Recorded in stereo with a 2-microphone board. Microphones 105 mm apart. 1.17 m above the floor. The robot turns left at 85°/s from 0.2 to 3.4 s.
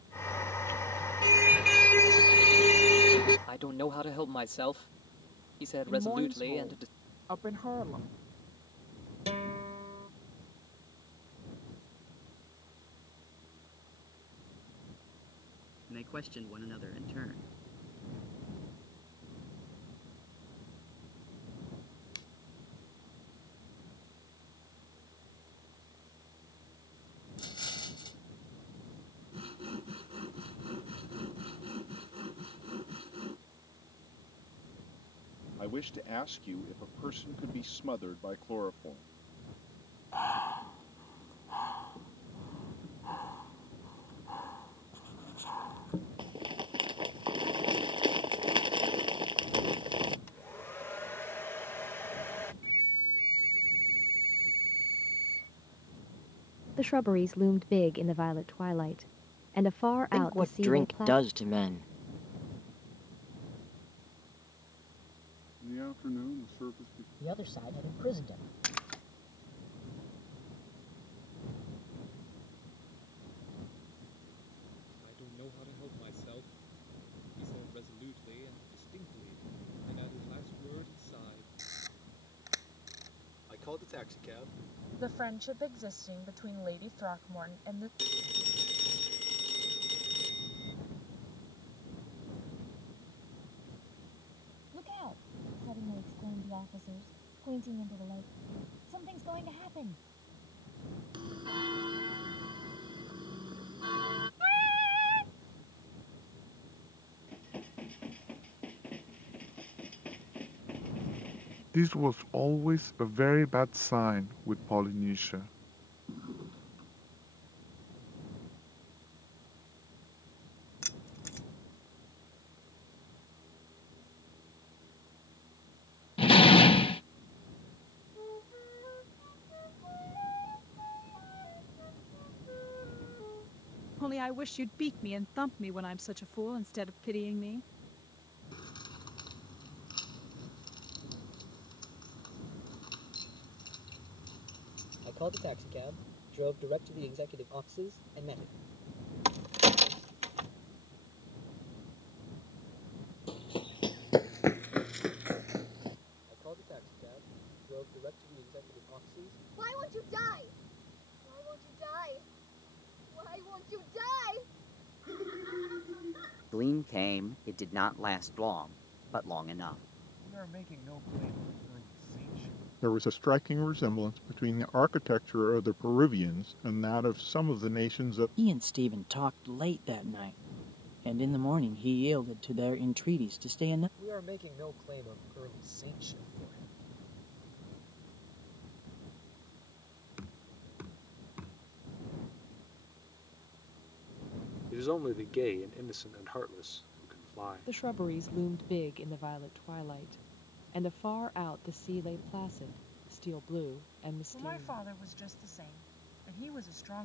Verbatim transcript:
I don't know how to help myself, he said in resolutely and up in Harlem. And they questioned one another in turn. I wish to ask you if a person could be smothered by chloroform. The shrubberies loomed big in the violet twilight, and afar Think out what the sea drink does to men. In the afternoon, the surface... The other side had imprisoned him. I don't know how to help myself, he said resolutely and distinctly, and at his last word he sighed. I called a taxicab. The friendship existing between Lady Throckmorton and the... Look out! Suddenly exclaimed the officers, pointing into the lake. Something's going to happen! This was always a very bad sign with Polynesia. Only I wish you'd beat me and thump me when I'm such a fool instead of pitying me. I called a taxicab, drove direct to the executive offices, and met him. I called a taxicab, drove direct to the executive offices. Why won't you die? Why won't you die? Why won't you die? Gleam came. It did not last long, but long enough. We are making no claim to earned saintship. There was a striking resemblance between the architecture of the Peruvians and that of some of the nations of... He and Stephen talked late that night, and in the morning he yielded to their entreaties to stay another... We are making no claim of early saintship for him. It is only the gay and innocent and heartless who can fly. The shrubberies loomed big in the violet twilight, and afar out the sea lay placid, steel blue and mysterious. Well, my father was just the same, and he was a strong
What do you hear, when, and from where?
1.2 s a car horn: 135° right; by 3.4 s 40° left
3.5 s a man speaking: 55° left (ahead or behind)
5.9 s a woman speaking: 40° right (ahead or behind)
9.3 s a guitar: 85° right
15.9 s a man speaking: 10° left (ahead or behind)
22.1 s a finger snap: 45° left (ahead or behind)
27.4 s an explosion: 45° left (ahead or behind)
29.3 s sawing: 65° right (ahead or behind)
35.6 s a man speaking: 60° left (ahead or behind)
40.1 s breathing: 20° left (ahead or behind)
46.2 s a rattle: 50° right (ahead or behind)
50.3 s a hair dryer: 20° left (ahead or behind)
52.6 s a flute: 60° right (ahead or behind)
56.8 s a woman speaking: 10° left (ahead or behind)
60.1 s a man speaking: 10° left (ahead or behind)
65.6 s a man speaking: 35° left (ahead or behind)
67.2 s a man speaking: 45° left (ahead or behind)
68.6 s a splash: 10° left (ahead or behind)
75.0 s a man speaking: 75° left (ahead or behind)
81.6 s a camera shutter: 35° right (ahead or behind)
83.5 s a man speaking: 5° left (ahead or behind)
85.0 s a woman speaking: 40° right (ahead or behind)
88.0 s a phone ringing: 90° right
94.7 s a woman speaking: 80° right
101.1 s a bell: 45° right (ahead or behind)
104.4 s singing: 60° right (ahead or behind)
107.3 s dishes clattering: 15° left (ahead or behind)
111.7 s a man speaking: 20° right (ahead or behind)
116.1 s a drawer: 50° right (ahead or behind)
120.8 s keys jangling: 25° left (ahead or behind)
126.2 s a door slam: 55° left (ahead or behind)
128.2 s a flute: 55° left (ahead or behind)
134.0 s a woman speaking: 5° left (ahead or behind)
138.5 s keys jangling: 45° left (ahead or behind)
145.1 s a man speaking: 85° right
149.2 s a crack: 80° right
153.3 s running footsteps: 55° left (ahead or behind); by 156.0 s 50° right (ahead or behind)
156.3 s a man speaking: 50° right (ahead or behind)
159.6 s a shout: 30° right (ahead or behind)
165.0 s laughter: 35° right (ahead or behind)
166.5 s a man speaking: 25° left (ahead or behind)
170.2 s a man speaking: 10° left (ahead or behind)
172.8 s a man speaking: 40° left (ahead or behind)
178.4 s a man speaking: 55° right (ahead or behind)
184.0 s a man speaking: 45° right (ahead or behind)
190.2 s knocking: 15° right (ahead or behind)
194.7 s a man speaking: centre (ahead or behind)
197.7 s a woman speaking: 65° left (ahead or behind)
204.3 s a woman speaking: 30° left (ahead or behind)